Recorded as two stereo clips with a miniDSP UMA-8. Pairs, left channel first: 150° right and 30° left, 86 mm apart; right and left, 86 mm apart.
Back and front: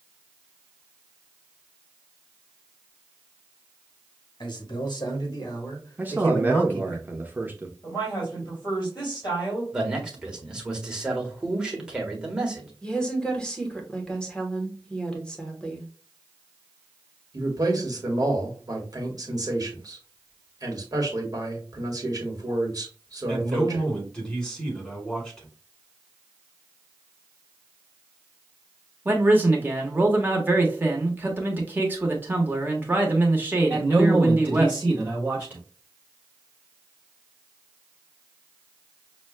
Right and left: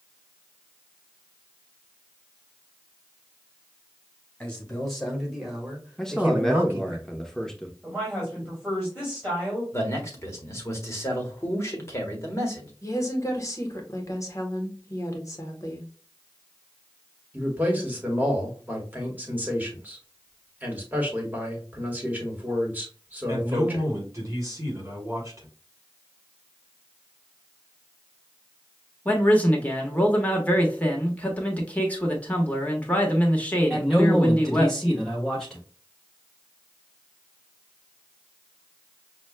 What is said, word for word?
As the bell sounded the hour, I saw a metal mark on the first of... But my husband prefers this style. The next business was to settle who should carry the message. He hasn't got a secret like us, Helen, he added sadly. He replaces them all by faint sensations, and especially by pronunciation of words so At no moment did he see that I watched him. When risen again, roll them out very thin, cut them into cakes with a tumbler, and dry them in the shade in clear, windy weather. At no moment did he see that I watched him.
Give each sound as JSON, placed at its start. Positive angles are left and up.
{"t": 4.4, "sound": "a man speaking", "azimuth_deg": -170, "distance_m": 1.8}
{"t": 6.0, "sound": "a man speaking", "azimuth_deg": -10, "distance_m": 0.8}
{"t": 7.8, "sound": "a woman speaking", "azimuth_deg": -175, "distance_m": 2.0}
{"t": 9.7, "sound": "a man speaking", "azimuth_deg": -50, "distance_m": 1.2}
{"t": 12.8, "sound": "a woman speaking", "azimuth_deg": -75, "distance_m": 1.1}
{"t": 17.3, "sound": "a man speaking", "azimuth_deg": 25, "distance_m": 1.4}
{"t": 23.3, "sound": "a man speaking", "azimuth_deg": 135, "distance_m": 2.0}
{"t": 29.1, "sound": "a man speaking", "azimuth_deg": -25, "distance_m": 1.1}
{"t": 33.7, "sound": "a man speaking", "azimuth_deg": -10, "distance_m": 1.1}